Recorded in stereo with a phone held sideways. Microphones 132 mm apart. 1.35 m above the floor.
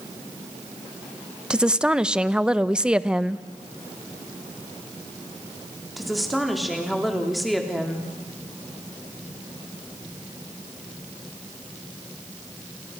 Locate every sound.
1.5 s a woman speaking: 5° right (ahead or behind), 0.7 m
6.0 s a woman speaking: centre (ahead or behind), 3 m